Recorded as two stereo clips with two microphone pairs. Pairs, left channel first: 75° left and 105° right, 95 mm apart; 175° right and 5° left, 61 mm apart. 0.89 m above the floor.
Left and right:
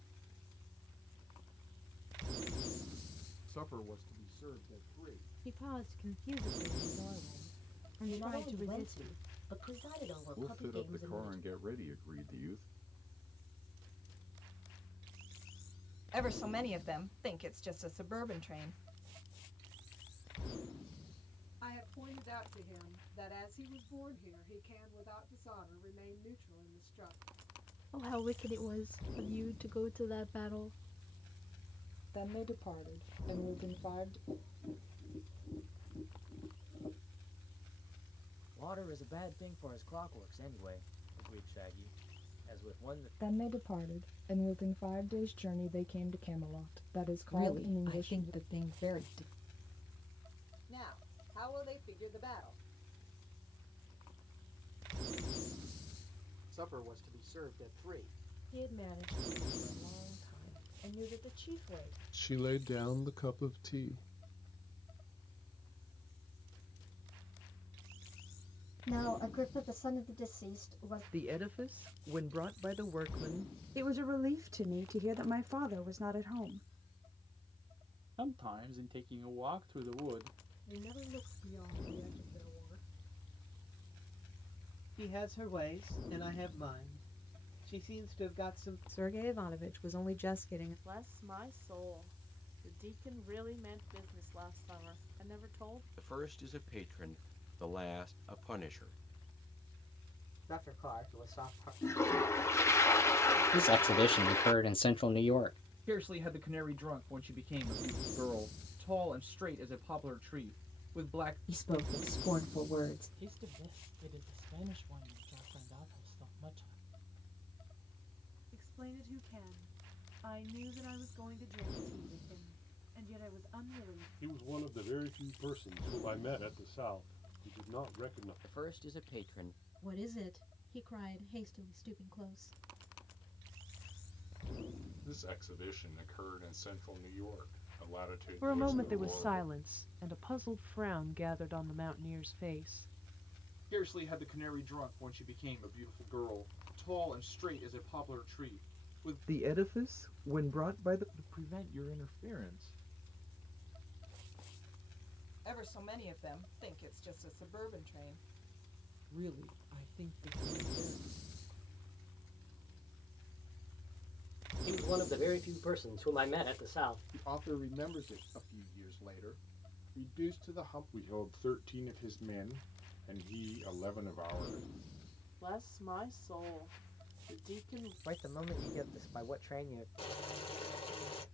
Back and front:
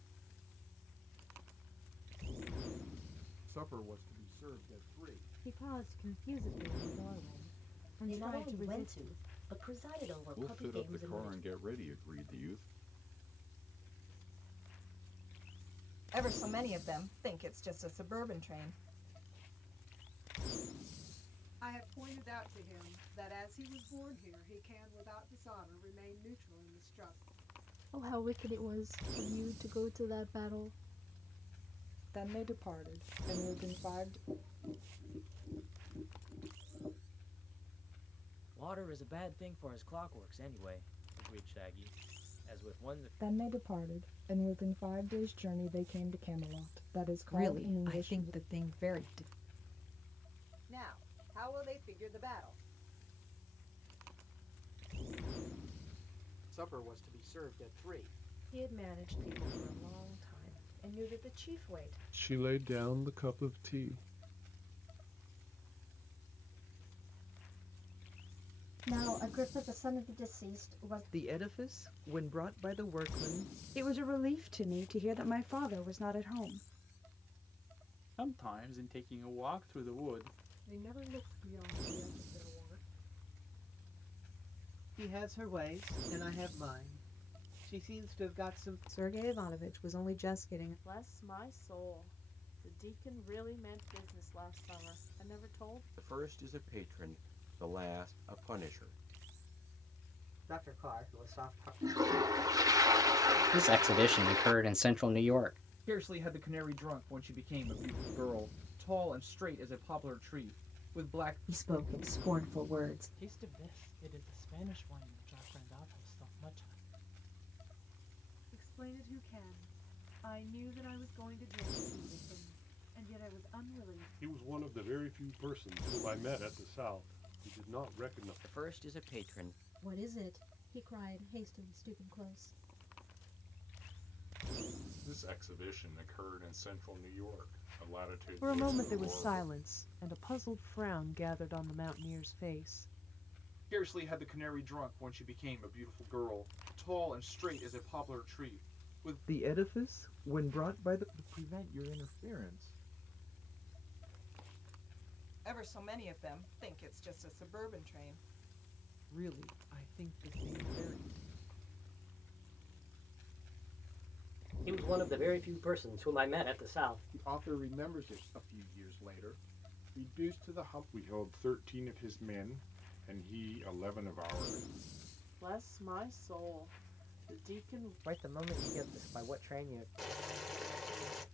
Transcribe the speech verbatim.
Supper was to be served at three. He paused confusedly in the doorway and tried to resist it, but presided over we'll fit up the car and get ready, agreed the youth. Ever so many of them think it's just a suburban train. I have pointed out to him that as he was born here, he can, without dishonor, remain neutral in the struggle. Oh, how wicked it was of you to go to that battle. Then they departed, and within five... Water is a bad thing for his clockworks, anyway, agreed Shaggy, as with one... Then they departed, and within five days' journey they came to Camelot. That is called really, in English... I think the thing very... Now, how will they figure the battle? Supper was to be served at three. He had managed people for a long time, and knew that the chief way... She laid down the cup of tea. Now, Agrippa, the son of the deceased, was... The edifice, when brought by the workmen... It was a relief to me to hear that my father was not at home. Sometimes, in taking a walk through the wood... They never looked beyond the edge of their work. He has her ways, and I have mine. She seems to have got some... Sergei Ivanovich was only just getting... Bless my soul. The deacon really meant business last summer. I never told... The first is a patron, the last a punisher. Doctor Clark was soft... This exhibition occurred in central New York. Scarcely had the canary drunk when she became a beautiful girl, tall and straight as a poplar tree, with black... He spoke in scornful words. Taste of this. It is the Spanish wine which our friend Athos thought much of. Explain it who can. I knew that I was going to drink tea with him, and yet I was unwilling. He was one of the very few persons whom I met at the South who did not recognize... The first is a patron. What is it? He cried, hastily stooping close. This exhibition occurred in central New York, a latitude... For a moment there was silence, and a puzzled frown gathered on the mountaineer's face. Scarcely had the canary drunk when she became a beautiful girl, tall and straight as a poplar tree, with... The edifice, when brought by the... To prevent your interference. Ever so many of them think it's just a suburban train. Really, I think the thing very difficult. He was one of the very few persons whom I met at the South. The author remembers it a few years later. Reduced to the hump, we held thirteen of his men, and he eleven of ours. Bless my soul. The deacon... Right the moment you get this, by what train you...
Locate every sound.
3.5 s a man speaking: straight ahead, 0.5 m; by 5.3 s 60° left, 1.7 m
5.5 s a woman speaking: 165° left, 0.6 m
8.1 s a woman speaking: 80° left, 2 m
10.4 s a man speaking: 75° right, 0.9 m
16.1 s a woman speaking: 25° right, 1.3 m
21.6 s a woman speaking: 90° left, 1.7 m
27.9 s a woman speaking: 5° left, 0.8 m
32.1 s a woman speaking: 85° left, 1.1 m
34.3 s tapping: 55° left, 1.9 m
38.6 s a man speaking: 100° left, 0.6 m
43.2 s a woman speaking: 15° left, 0.6 m
47.3 s a woman speaking: 85° left, 0.8 m
50.7 s a woman speaking: 45° left, 2.0 m
56.5 s a man speaking: 75° right, 1.3 m
58.5 s a woman speaking: 85° left, 1.6 m
62.1 s a woman speaking: 40° left, 0.6 m
68.9 s a woman speaking: 50° left, 2 m
71.1 s a woman speaking: 65° right, 0.5 m
73.8 s a woman speaking: 75° right, 0.9 m
78.2 s a man speaking: 85° right, 1.0 m
80.7 s a woman speaking: 80° left, 1.8 m
85.0 s a man speaking: 75° left, 1.4 m
88.9 s a woman speaking: 145° left, 0.8 m
90.8 s a woman speaking: 165° right, 0.9 m
96.0 s a man speaking: 15° right, 0.7 m
100.5 s a man speaking: 30° left, 2 m
101.8 s a toilet flushing: 15° left, 0.6 m
103.5 s a man speaking: 80° left, 0.9 m
105.9 s a man speaking: 40° right, 0.9 m
111.5 s a woman speaking: 50° left, 1.1 m
113.2 s a woman speaking: 100° right, 1.0 m
118.5 s a woman speaking: 145° right, 1.1 m
124.2 s a man speaking: 75° left, 1.4 m
128.4 s a man speaking: 105° left, 0.6 m
129.8 s a woman speaking: 10° right, 1.4 m
135.1 s a man speaking: 30° left, 2.0 m
138.4 s a woman speaking: 165° right, 0.6 m
143.7 s a man speaking: 90° left, 1.9 m
149.3 s a woman speaking: 150° right, 0.5 m
151.1 s a man speaking: 30° right, 0.5 m
155.4 s a woman speaking: 95° left, 1.6 m
159.1 s a woman speaking: 110° right, 0.8 m
164.7 s a man speaking: 45° left, 2 m
167.1 s a man speaking: 45° left, 1.7 m
170.9 s a man speaking: 70° left, 1.5 m
175.4 s a woman speaking: 40° left, 1.6 m
178.1 s a man speaking: 30° left, 0.7 m
180.0 s boiling: 90° left, 1.4 m